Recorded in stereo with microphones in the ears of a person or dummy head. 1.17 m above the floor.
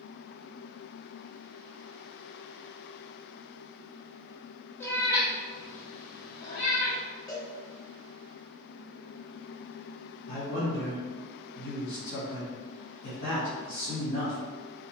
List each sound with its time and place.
4.8 s a cat meowing: 15° left (ahead or behind), 0.9 m; by 7.0 s 70° left (ahead or behind), 1.2 m
7.3 s a cowbell: 15° left (ahead or behind), 0.7 m
10.3 s a man speaking: 60° left (ahead or behind), 1.5 m